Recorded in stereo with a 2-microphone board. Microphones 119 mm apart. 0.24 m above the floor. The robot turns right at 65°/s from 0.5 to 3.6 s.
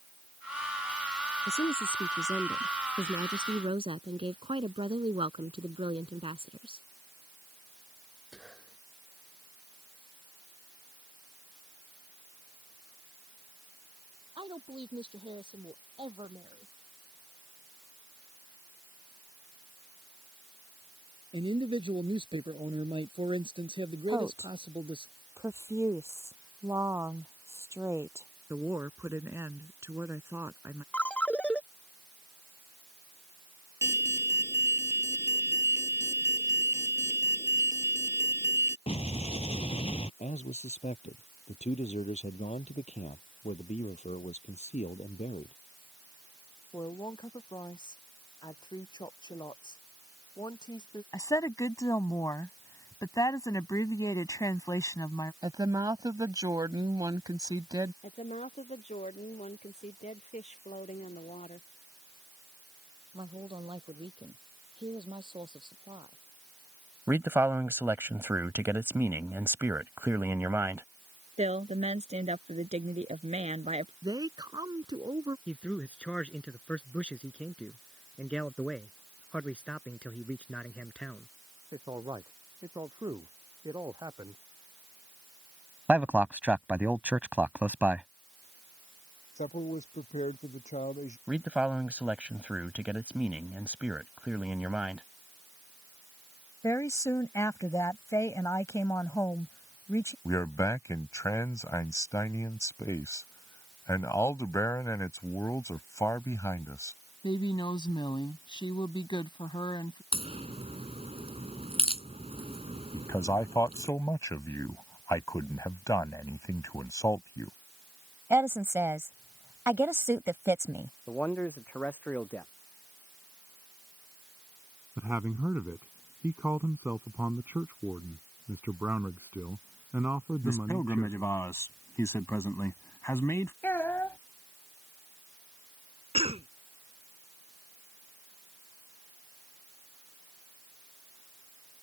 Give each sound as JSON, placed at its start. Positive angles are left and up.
{"t": 1.5, "sound": "a woman speaking", "azimuth_deg": 100}
{"t": 8.3, "sound": "whispering", "side_deg": -5}
{"t": 14.4, "sound": "a woman speaking", "side_deg": -45}
{"t": 21.3, "sound": "a man speaking", "side_deg": -45}
{"t": 24.1, "sound": "a woman speaking", "side_deg": -25}
{"t": 28.5, "sound": "a woman speaking", "side_deg": -20}
{"t": 30.9, "sound": "a ringtone", "side_deg": 10}
{"t": 33.8, "sound": "an alarm", "side_deg": -25}
{"t": 38.9, "sound": "an explosion", "side_deg": 60}
{"t": 40.2, "sound": "a man speaking", "side_deg": 75}
{"t": 46.7, "sound": "a woman speaking", "side_deg": 35}
{"t": 51.1, "sound": "a woman speaking", "side_deg": 30}
{"t": 55.4, "sound": "a woman speaking", "side_deg": -35}
{"t": 58.0, "sound": "a woman speaking", "side_deg": 75}
{"t": 63.1, "sound": "a woman speaking", "side_deg": -45}
{"t": 67.1, "sound": "a man speaking", "side_deg": -20}
{"t": 71.4, "sound": "a woman speaking", "side_deg": -70}
{"t": 74.0, "sound": "a woman speaking", "side_deg": -35}
{"t": 75.5, "sound": "a man speaking", "side_deg": 10}
{"t": 81.7, "sound": "a man speaking", "side_deg": -35}
{"t": 85.9, "sound": "a man speaking", "side_deg": -10}
{"t": 89.4, "sound": "a man speaking", "side_deg": 80}
{"t": 91.3, "sound": "a man speaking", "side_deg": -10}
{"t": 96.6, "sound": "a woman speaking", "side_deg": 25}
{"t": 100.2, "sound": "a man speaking", "side_deg": 25}
{"t": 107.2, "sound": "a woman speaking", "side_deg": 40}
{"t": 110.1, "sound": "a crack", "side_deg": -60}
{"t": 112.9, "sound": "a man speaking", "side_deg": 30}
{"t": 118.3, "sound": "a woman speaking", "side_deg": -20}
{"t": 121.1, "sound": "a man speaking", "side_deg": 15}
{"t": 125.0, "sound": "a man speaking", "side_deg": -15}
{"t": 130.4, "sound": "a man speaking", "side_deg": 20}
{"t": 133.6, "sound": "a child speaking", "side_deg": 20}
{"t": 136.1, "sound": "a cough", "side_deg": -55}